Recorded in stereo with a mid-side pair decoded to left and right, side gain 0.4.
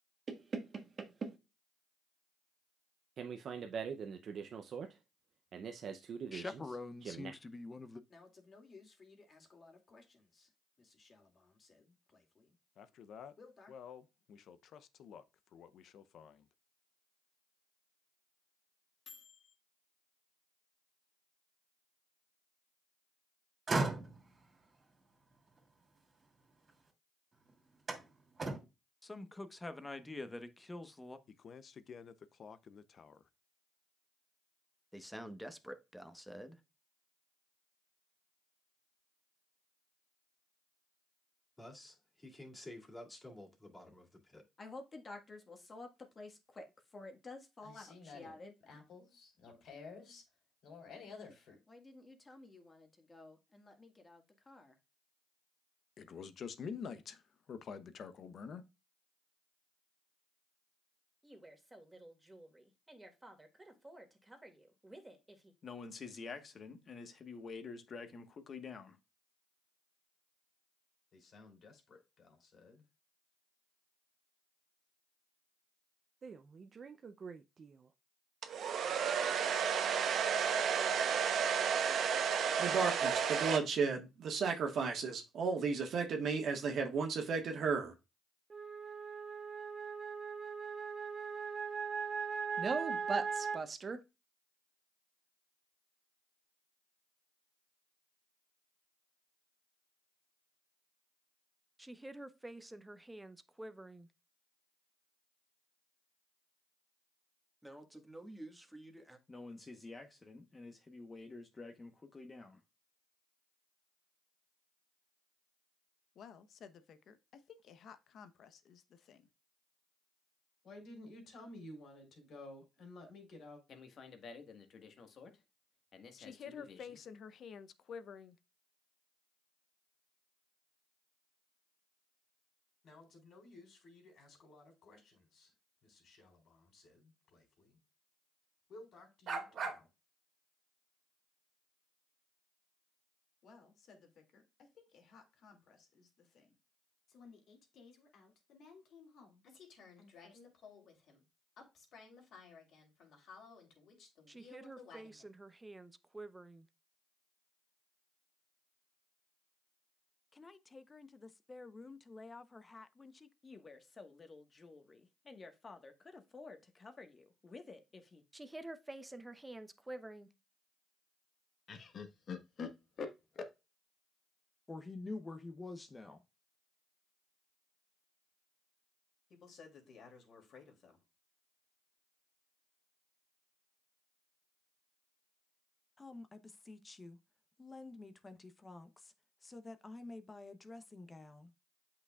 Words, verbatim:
Can we find a better than the traditional sort? And this has two divisions. Chaperone Gymna- seems to be one of the... Now it's of no use for you to ask a lot of questions, Missus Shalabaum said, playfully. After that, we'll, well, we shall trust to luck for what we shall find. Some cooks have an idea that it kills the... Lo- he glanced again at the clock in the tower. They sound desperate, Dal said. Thus, he came safe without stumble to the bottom of the pit. I hope the doctors will sew up the place quick, for it does fall I out, see she added. Apples, nor pears, nor any other fruit. Why didn't you tell me you wanted to go and let me get out the car? It was just midnight, replied the charcoal burner. You wear so little jewelry, and your father could afford to cover you with it if he... No one sees the accident, and his heavy waders drag him quickly down. They sound desperate, Dal said. They only drink a great deal. The darkness, the bloodshed, the sacrifices, all these affected me as they had once affected her. No buts, Buster. She hid her face in her hands, quivering. Now it's of no use for you to act. No one sees the accident, and his heavy waders drag him quickly down. Well, said the vicar, I think a hot compress is the thing. Why didn't you tell me you wanted to go and let me get out? Can we find a better than the traditional sort? And this has two divisions. She hid her face in her hands, quivering. Now it's of no use for you to ask a lot of questions, Missus Shalabaum said playfully. We'll talk to you tomorrow. Well, said the vicar, I think a hot compress is the thing. So when the eight days were out, the man came home. As he turned, and dragging first... the pole with him, up sprang the fire again from the hollow into which the she wheel hid her of the face wagon... in her hands, quivering. Can I take her into the spare room to lay off her hat when she... You wear so little jewelry, and your father could afford to cover you with it if he... She hid her face in her hands, quivering. For he knew where he was now. People said that the adders were afraid of them. Come, I beseech you, lend me twenty francs, so that I may buy a dressing gown.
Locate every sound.
0.3 s knocking: 45° right, 1.1 m
3.2 s a man speaking: 60° right, 0.6 m
6.3 s a man speaking: 25° left, 0.7 m
8.1 s a man speaking: 40° left, 2.5 m
12.8 s a man speaking: 70° left, 0.6 m
19.1 s a microwave: 55° left, 1.3 m
23.7 s a door slam: 40° right, 2.5 m
29.0 s a man speaking: 15° left, 1.1 m
31.3 s a man speaking: 50° left, 0.6 m
34.9 s a man speaking: straight ahead, 1.1 m
41.6 s a man speaking: 15° left, 2.5 m
44.6 s a woman speaking: 35° left, 1.5 m
47.6 s a man speaking: 70° left, 4 m
51.7 s a woman speaking: 20° left, 1.8 m
56.0 s a man speaking: 55° left, 0.8 m
61.2 s a woman speaking: 15° right, 2.5 m
65.6 s a man speaking: 50° left, 1.3 m
71.1 s a man speaking: 50° left, 3 m
76.2 s a woman speaking: 45° right, 0.6 m
78.4 s a hair dryer: 70° right, 0.9 m
82.6 s a man speaking: 70° right, 1.5 m
88.5 s a flute: 40° right, 1.0 m
92.6 s a woman speaking: 40° right, 1.1 m
101.8 s a woman speaking: 15° right, 0.8 m
107.6 s a man speaking: 10° right, 1.7 m
109.3 s a man speaking: 25° left, 1.0 m
116.2 s a woman speaking: 65° left, 0.9 m
120.6 s a woman speaking: 65° left, 4 m
123.7 s a man speaking: 55° left, 1.5 m
126.2 s a woman speaking: 60° left, 0.6 m
132.8 s a man speaking: 65° left, 4 m
139.3 s a dog barking: 70° right, 2.0 m
143.4 s a woman speaking: 65° left, 2.5 m
147.1 s a woman speaking: 65° left, 2.5 m
149.4 s a woman speaking: 70° left, 3.5 m
154.3 s a woman speaking: 20° right, 0.7 m
160.3 s a woman speaking: 25° left, 0.8 m
163.4 s a woman speaking: 35° left, 1.4 m
168.3 s a woman speaking: 15° right, 0.8 m
171.7 s laughter: 55° left, 1.4 m
174.7 s a woman speaking: 25° left, 0.8 m
179.3 s a man speaking: 65° left, 3 m
186.0 s a woman speaking: 25° left, 0.8 m